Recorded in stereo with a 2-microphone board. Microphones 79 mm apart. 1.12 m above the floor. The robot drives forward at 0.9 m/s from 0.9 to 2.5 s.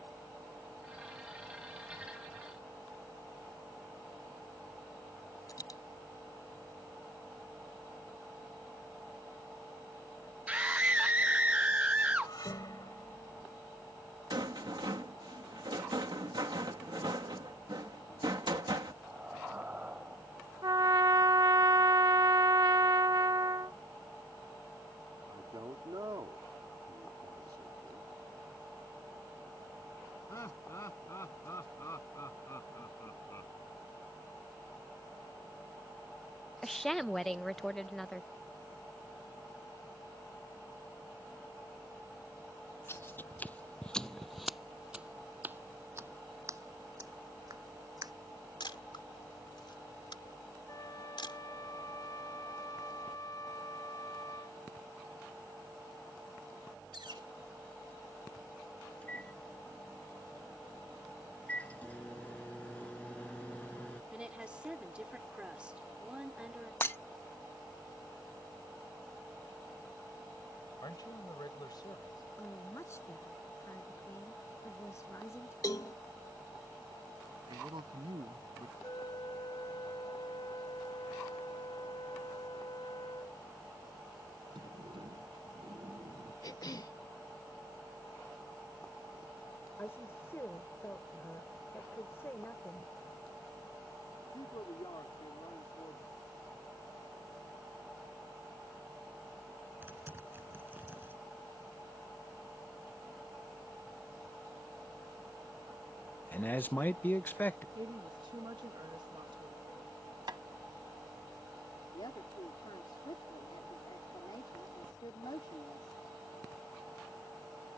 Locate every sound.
5.5 s a dropped coin: 50° left (ahead or behind)
10.5 s a scream: 20° right (ahead or behind)
12.2 s dishes clattering: 55° left (ahead or behind)
14.3 s a rattle: 70° right (ahead or behind)
19.0 s breathing: 20° right (ahead or behind)
20.6 s a trumpet: 65° right (ahead or behind)
25.3 s a man speaking: 65° right (ahead or behind)
30.3 s laughter: 35° left (ahead or behind)
36.6 s a woman speaking: 5° left (ahead or behind)
42.9 s footsteps: 30° left (ahead or behind); by 48.1 s 55° right (ahead or behind)
48.6 s a camera shutter: 80° left
50.7 s a flute: 50° left (ahead or behind)
56.9 s a bird: 90° right
59.0 s a microwave: 20° left (ahead or behind)
64.1 s a woman speaking: 15° right (ahead or behind)
66.8 s breaking glass: 30° left (ahead or behind)
70.8 s a man speaking: 60° left (ahead or behind)
72.4 s a woman speaking: 35° left (ahead or behind)
75.6 s a cowbell: 50° left (ahead or behind)
77.5 s a man speaking: 85° right
78.8 s a flute: 85° left
84.5 s a sliding door: 75° right (ahead or behind)
86.4 s a cough: 50° left (ahead or behind)
89.8 s a woman speaking: 30° left (ahead or behind)
94.2 s a man speaking: 80° left
99.8 s typing on a keyboard: 25° right (ahead or behind)
106.3 s a man speaking: 25° left (ahead or behind)
107.8 s a woman speaking: 70° right (ahead or behind)
110.3 s tapping: 65° right (ahead or behind)
111.9 s a woman speaking: 80° left